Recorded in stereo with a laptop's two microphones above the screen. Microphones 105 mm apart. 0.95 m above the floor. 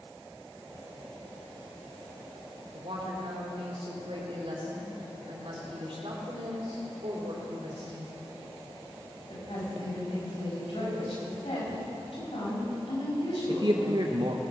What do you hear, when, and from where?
2.7 s a woman speaking: 70° right (ahead or behind), 3 m
9.3 s a woman speaking: 80° left, 5.5 m
13.5 s a man speaking: 50° right (ahead or behind), 0.8 m